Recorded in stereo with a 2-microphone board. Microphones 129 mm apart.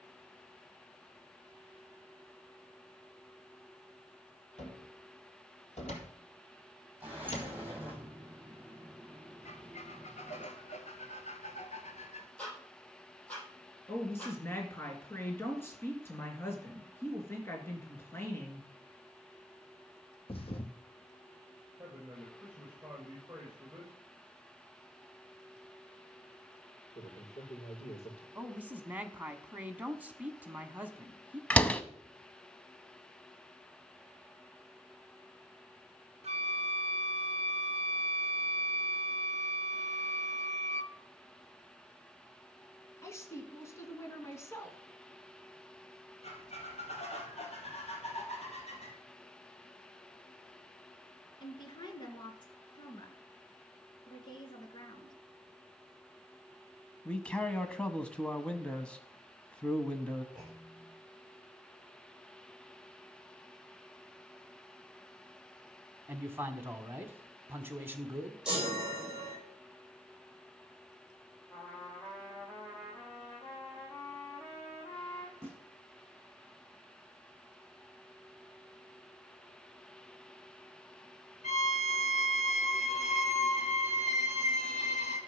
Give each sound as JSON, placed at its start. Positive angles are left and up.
{"t": 4.6, "sound": "a cupboard door", "side_deg": 70, "distance_m": 3.5}
{"t": 7.0, "sound": "a sliding door", "side_deg": -15, "distance_m": 7.5}
{"t": 9.4, "sound": "a squeak", "side_deg": 70, "distance_m": 1.4}
{"t": 12.4, "sound": "ticking", "side_deg": 10, "distance_m": 5.5}
{"t": 13.9, "sound": "a woman speaking", "side_deg": 20, "distance_m": 3.0}
{"t": 20.3, "sound": "a thud", "side_deg": 50, "distance_m": 1.5}
{"t": 21.8, "sound": "a man speaking", "side_deg": -15, "distance_m": 6.5}
{"t": 26.9, "sound": "a man speaking", "side_deg": 75, "distance_m": 5.5}
{"t": 28.4, "sound": "a woman speaking", "side_deg": -15, "distance_m": 1.2}
{"t": 31.5, "sound": "a door slam", "side_deg": 10, "distance_m": 0.8}
{"t": 36.2, "sound": "a flute", "side_deg": -60, "distance_m": 0.9}
{"t": 43.0, "sound": "a woman speaking", "side_deg": 25, "distance_m": 2.0}
{"t": 46.2, "sound": "a squeak", "side_deg": 60, "distance_m": 4.5}
{"t": 51.4, "sound": "a woman speaking", "side_deg": 40, "distance_m": 2.0}
{"t": 57.0, "sound": "a man speaking", "side_deg": 10, "distance_m": 1.1}
{"t": 60.4, "sound": "a clunk", "side_deg": -10, "distance_m": 7.0}
{"t": 66.1, "sound": "a man speaking", "side_deg": -15, "distance_m": 1.3}
{"t": 68.5, "sound": "a chime", "side_deg": -5, "distance_m": 9.0}
{"t": 71.5, "sound": "a trumpet", "side_deg": 5, "distance_m": 5.5}
{"t": 75.4, "sound": "a snare drum", "side_deg": -20, "distance_m": 8.0}
{"t": 81.4, "sound": "a violin", "side_deg": 70, "distance_m": 3.5}